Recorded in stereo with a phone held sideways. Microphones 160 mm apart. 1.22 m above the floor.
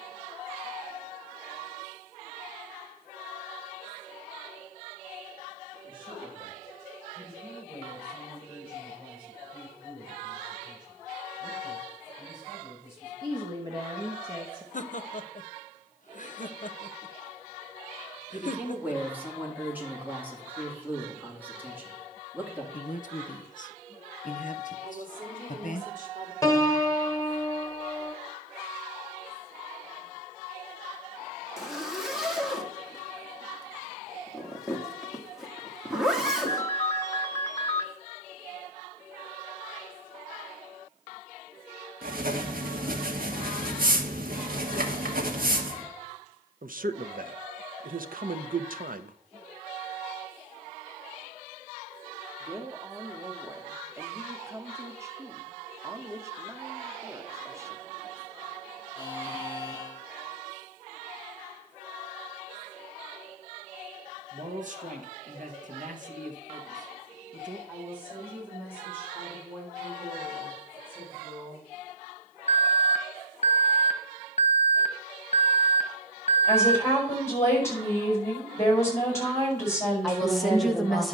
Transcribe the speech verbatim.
Easily, madame, said He became aware of someone urging a glass of clear fluid upon his attention. Looked up. The words were these. Inhabitants. Abandoned. I'm certain of that. It has come in good time. Go on your way, and you will come to a tree on which nine birds are sitting. Moral strength and that tenacity of purpose. Okay, I will send you the message for one people, said the girl. As it happened late in the evening, there was no time to send. I will send you the message.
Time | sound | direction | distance
5.8 | a man speaking | 25° right (ahead or behind) | 4 m
7.2 | a man speaking | 15° left (ahead or behind) | 6 m
13.2 | a woman speaking | 30° right (ahead or behind) | 1.3 m
14.7 | laughter | 55° left (ahead or behind) | 0.6 m
18.3 | a man speaking | 10° right (ahead or behind) | 3 m
22.7 | a man speaking | 60° left (ahead or behind) | 0.9 m
24.8 | a woman speaking | 55° right (ahead or behind) | 3.5 m
26.4 | a piano | 20° left (ahead or behind) | 1.1 m
31.6 | a zipper | 5° right (ahead or behind) | 1.6 m
36.2 | a ringtone | 15° left (ahead or behind) | 1.9 m
42.0 | writing | 75° right (ahead or behind) | 1.6 m
46.6 | a man speaking | 65° right (ahead or behind) | 0.7 m
52.4 | a man speaking | 20° right (ahead or behind) | 0.9 m
59.0 | a buzzer | 30° left (ahead or behind) | 5.5 m
64.3 | a man speaking | 60° right (ahead or behind) | 1.4 m
67.7 | a woman speaking | 5° right (ahead or behind) | 6.5 m
72.5 | an alarm | 45° left (ahead or behind) | 0.8 m
76.5 | a woman speaking | 15° left (ahead or behind) | 5.5 m
80.0 | a woman speaking | centre (ahead or behind) | 1.3 m